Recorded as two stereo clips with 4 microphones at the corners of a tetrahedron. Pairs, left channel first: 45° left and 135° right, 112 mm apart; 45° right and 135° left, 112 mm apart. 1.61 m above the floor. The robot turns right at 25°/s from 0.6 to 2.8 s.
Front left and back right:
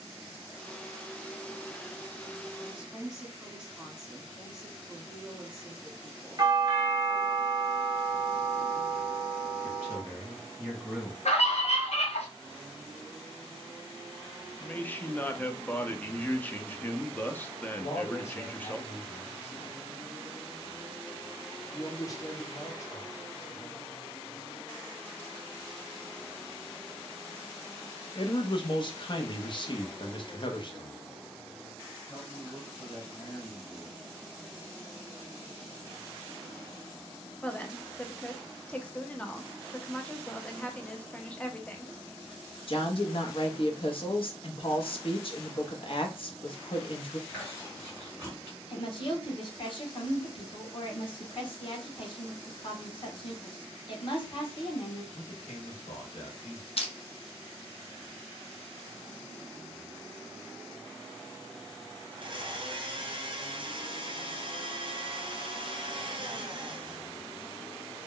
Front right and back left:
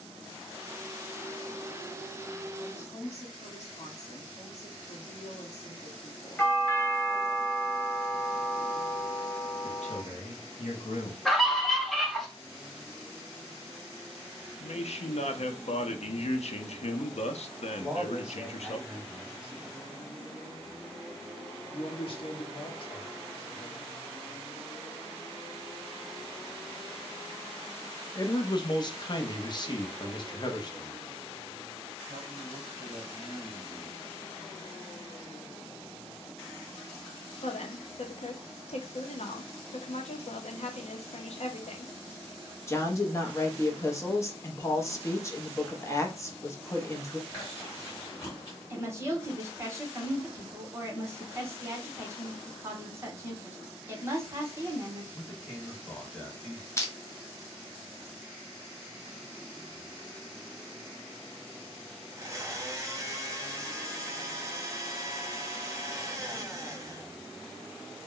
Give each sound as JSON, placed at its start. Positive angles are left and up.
{"t": 2.6, "sound": "a woman speaking", "azimuth_deg": -55, "distance_m": 1.1}
{"t": 6.4, "sound": "a doorbell", "azimuth_deg": -105, "distance_m": 0.7}
{"t": 9.6, "sound": "a man speaking", "azimuth_deg": -40, "distance_m": 1.3}
{"t": 11.2, "sound": "a scream", "azimuth_deg": 45, "distance_m": 0.8}
{"t": 14.6, "sound": "a man speaking", "azimuth_deg": -30, "distance_m": 0.5}
{"t": 17.8, "sound": "a man speaking", "azimuth_deg": 50, "distance_m": 1.1}
{"t": 21.7, "sound": "a man speaking", "azimuth_deg": -15, "distance_m": 0.9}
{"t": 28.1, "sound": "a man speaking", "azimuth_deg": 5, "distance_m": 0.5}
{"t": 32.1, "sound": "a man speaking", "azimuth_deg": 90, "distance_m": 1.0}
{"t": 37.4, "sound": "a woman speaking", "azimuth_deg": -35, "distance_m": 0.6}
{"t": 42.7, "sound": "a woman speaking", "azimuth_deg": 15, "distance_m": 0.7}
{"t": 47.3, "sound": "chewing", "azimuth_deg": -10, "distance_m": 1.6}
{"t": 48.7, "sound": "a woman speaking", "azimuth_deg": 70, "distance_m": 1.0}
{"t": 55.1, "sound": "a man speaking", "azimuth_deg": 30, "distance_m": 1.3}
{"t": 56.8, "sound": "crushing", "azimuth_deg": 20, "distance_m": 0.6}
{"t": 62.1, "sound": "a blender", "azimuth_deg": -165, "distance_m": 0.6}